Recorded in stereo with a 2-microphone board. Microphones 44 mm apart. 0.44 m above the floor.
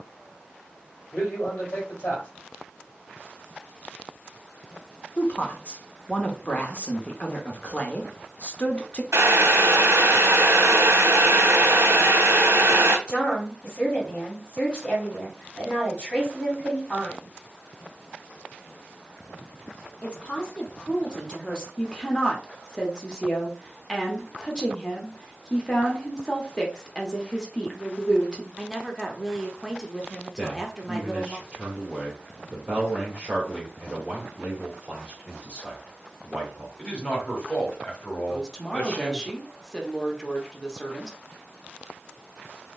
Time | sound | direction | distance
1.1 | a man speaking | 50° left (ahead or behind) | 1.6 m
5.2 | a woman speaking | 30° left (ahead or behind) | 0.8 m
9.1 | boiling | 75° right (ahead or behind) | 0.6 m
13.1 | a woman speaking | 15° left (ahead or behind) | 1.6 m
20.0 | a woman speaking | 20° left (ahead or behind) | 0.9 m
21.8 | a woman speaking | 15° left (ahead or behind) | 0.8 m
28.6 | a woman speaking | centre (ahead or behind) | 0.7 m
30.4 | a man speaking | 30° right (ahead or behind) | 1.2 m
36.8 | a man speaking | 25° left (ahead or behind) | 1.3 m
38.3 | a woman speaking | 15° left (ahead or behind) | 0.8 m